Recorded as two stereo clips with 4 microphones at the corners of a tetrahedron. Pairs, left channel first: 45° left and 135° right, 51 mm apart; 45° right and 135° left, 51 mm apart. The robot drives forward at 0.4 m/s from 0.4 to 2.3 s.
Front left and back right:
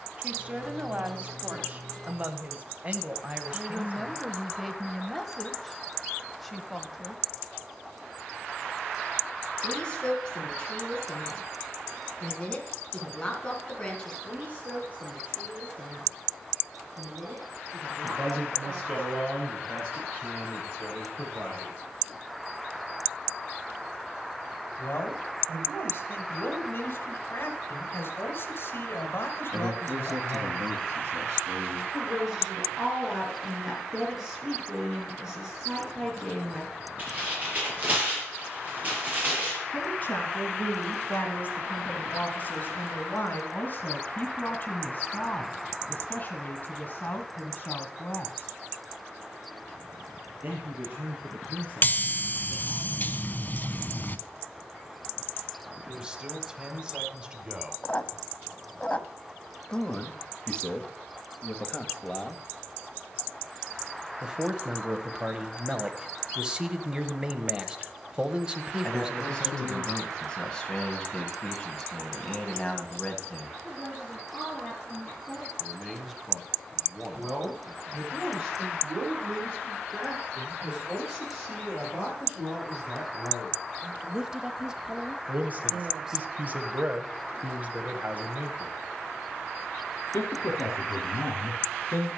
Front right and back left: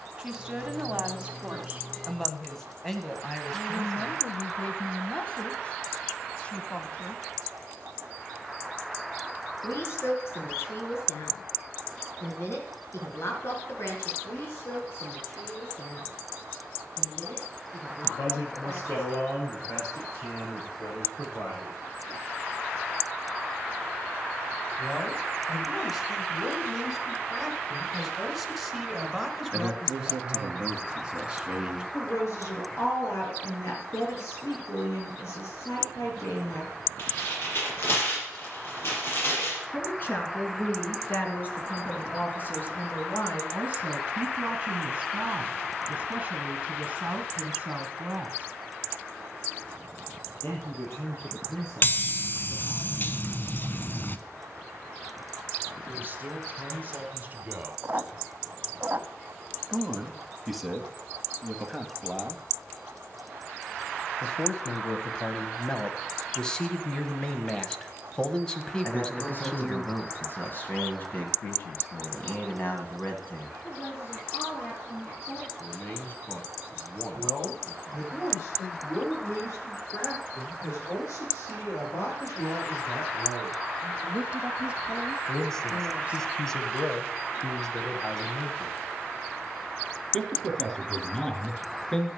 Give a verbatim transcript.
He stood in the lattice porch among his Anglo-Irish I cousins. remember you gave me a message, she faltered. Three strokes and the tree was down. In a minute, he had lopped off the branches. Three strokes and the tree was down. In a minute, he had lopped off the branches. The peasant must get along, the best it can with what is provided. Well, I once think the old Lainsby craftsman has done succeed about as well as that man. The roses were all out, and that bed of sweet william was a sight by daylight. From the chapel, Lee, that is, the company officers and their wives, also keep watching the sky, especially to the south and southwest. Then he returned to the princess. There's still ten seconds to go. Go on, he said. The fourth member of the party, Melek, was seated near the mainmast, holding some papers in his hand. The boat and saw strange big creatures going in and out of the red thing. The roses are all out in that bed. There remains but one. Well, I once think the old Lainsby craftsman has once succeeded about as well as that man. He lifted up his pole. For instance, yes. This piece of bread proves that it has a maker. If the professor does not, then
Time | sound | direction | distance
0.2 | a woman speaking | 170° right | 1.5 m
2.0 | a woman speaking | 110° right | 1.2 m
3.5 | a woman speaking | 45° right | 1.1 m
9.6 | a woman speaking | 25° right | 3 m
14.2 | a woman speaking | 80° right | 6.5 m
18.0 | a man speaking | 70° right | 9.5 m
24.8 | a man speaking | 40° left | 2 m
29.5 | a man speaking | 155° right | 2 m
31.9 | a woman speaking | 55° right | 4.5 m
37.0 | tearing paper | 80° right | 6.5 m
39.7 | a woman speaking | 5° right | 3 m
43.5 | a woman speaking | 80° left | 1.5 m
50.4 | a man speaking | 85° right | 5 m
51.8 | a chime | straight ahead | 0.6 m
55.9 | a man speaking | 165° left | 1.7 m
57.8 | a squeak | 95° left | 0.7 m
59.7 | a man speaking | 55° left | 1.2 m
64.2 | a man speaking | 95° right | 1.1 m
68.8 | a man speaking | 25° right | 2.0 m
73.6 | a woman speaking | 35° right | 6.5 m
75.6 | a man speaking | 50° right | 1.6 m
77.1 | a man speaking | 60° right | 8 m
83.8 | a woman speaking | 165° left | 1.1 m
85.3 | a man speaking | 115° right | 1.2 m
90.1 | a man speaking | 30° left | 5 m